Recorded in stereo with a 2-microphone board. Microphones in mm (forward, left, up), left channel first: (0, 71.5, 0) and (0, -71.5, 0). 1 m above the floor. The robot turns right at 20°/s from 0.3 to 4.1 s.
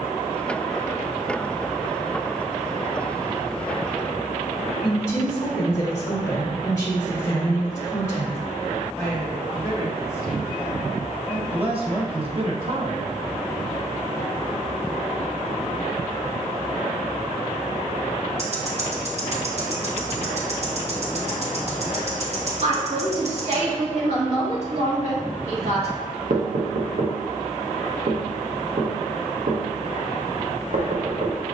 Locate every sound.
4.8 s a woman speaking: 25° left (ahead or behind), 1.2 m
8.9 s a woman speaking: 20° left (ahead or behind), 1.4 m
11.5 s a man speaking: 45° right (ahead or behind), 1.1 m
18.4 s ticking: 50° right (ahead or behind), 1.0 m
22.6 s a woman speaking: 55° right (ahead or behind), 1.8 m
26.3 s knocking: 60° right (ahead or behind), 0.9 m